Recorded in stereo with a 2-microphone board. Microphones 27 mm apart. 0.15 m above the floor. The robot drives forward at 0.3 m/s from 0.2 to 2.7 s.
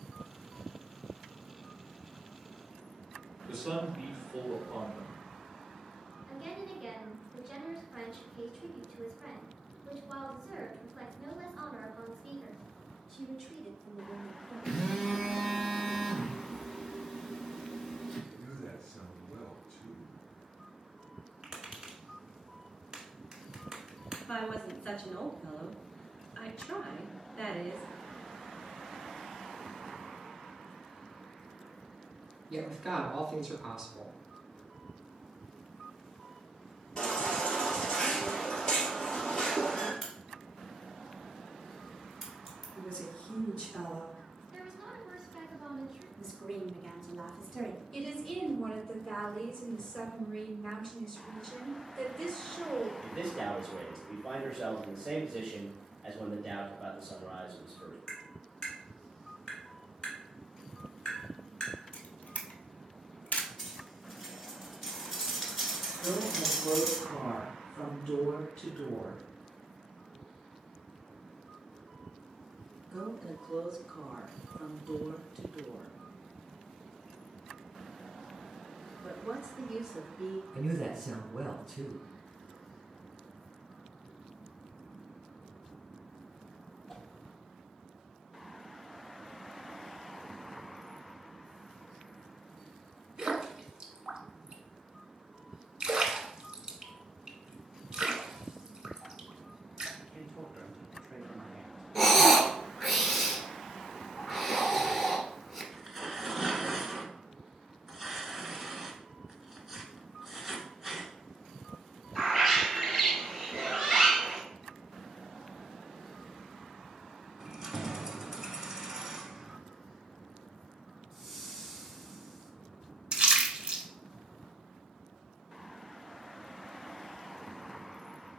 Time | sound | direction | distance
3.5 | a man speaking | 10° left (ahead or behind) | 1.2 m
6.3 | a woman speaking | 5° left (ahead or behind) | 1.7 m
13.1 | a woman speaking | 20° left (ahead or behind) | 1.0 m
14.7 | a phone buzzing | 20° left (ahead or behind) | 1.4 m
18.3 | a man speaking | 30° left (ahead or behind) | 1.8 m
21.4 | tapping | 15° right (ahead or behind) | 1.1 m
24.3 | a woman speaking | 45° left (ahead or behind) | 1.7 m
32.5 | a man speaking | 15° right (ahead or behind) | 1.7 m
37.0 | a baby crying | 35° left (ahead or behind) | 1.9 m
40.0 | a crack | 5° left (ahead or behind) | 1.9 m
42.8 | a woman speaking | 50° left (ahead or behind) | 1.6 m
44.5 | a woman speaking | 20° right (ahead or behind) | 1.2 m
46.2 | a woman speaking | 5° left (ahead or behind) | 1.4 m
47.9 | a woman speaking | 15° left (ahead or behind) | 1.5 m
53.0 | a man speaking | 5° right (ahead or behind) | 1.5 m
58.1 | tapping | 30° left (ahead or behind) | 1.8 m
61.9 | a camera shutter | 75° left (ahead or behind) | 0.7 m
63.6 | cutlery clinking | centre (ahead or behind) | 1.1 m
66.0 | a woman speaking | 35° left (ahead or behind) | 1.8 m
72.9 | a woman speaking | 15° right (ahead or behind) | 1.0 m
79.0 | a woman speaking | 20° right (ahead or behind) | 1.1 m
80.5 | a man speaking | 15° left (ahead or behind) | 1.2 m
86.9 | a whoosh | 10° left (ahead or behind) | 0.8 m
93.2 | a splash | 25° right (ahead or behind) | 0.7 m
100.0 | a man speaking | 20° right (ahead or behind) | 1.4 m
102.0 | breathing | 5° left (ahead or behind) | 0.8 m
105.7 | tearing paper | 5° right (ahead or behind) | 0.9 m
112.2 | a bird | 5° left (ahead or behind) | 1.9 m
117.4 | keys jangling | 20° right (ahead or behind) | 0.7 m
121.1 | a whoosh | 5° left (ahead or behind) | 0.8 m
123.1 | a splash | 35° right (ahead or behind) | 0.7 m